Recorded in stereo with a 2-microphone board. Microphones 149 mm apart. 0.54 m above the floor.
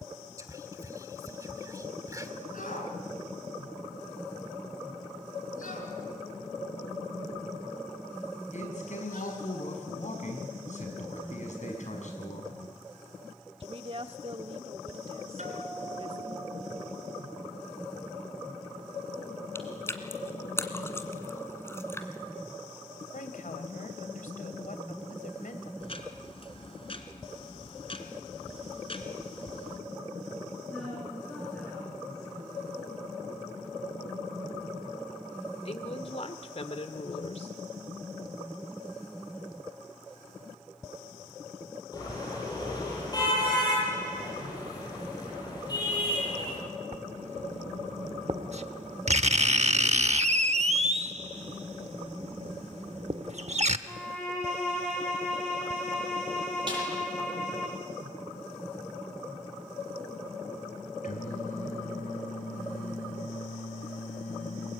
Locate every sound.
0.4 s whispering: 25° right (ahead or behind), 2.0 m
2.5 s a shout: 70° left (ahead or behind), 6.5 m
8.5 s a man speaking: 60° left (ahead or behind), 6 m
13.6 s a woman speaking: 45° right (ahead or behind), 1.1 m
15.4 s a guitar: 55° right (ahead or behind), 5 m
19.6 s chewing: 20° left (ahead or behind), 1.9 m
23.1 s a woman speaking: 70° left (ahead or behind), 2.5 m
25.8 s ticking: 40° left (ahead or behind), 1.9 m
30.7 s a woman speaking: 5° left (ahead or behind), 8 m
35.6 s a woman speaking: 50° left (ahead or behind), 1.9 m
41.9 s a car horn: 30° left (ahead or behind), 10 m
46.9 s writing: 55° right (ahead or behind), 0.8 m
53.9 s a violin: 5° left (ahead or behind), 7 m
56.7 s a snare drum: 35° right (ahead or behind), 9 m
61.0 s singing: 80° left, 2.0 m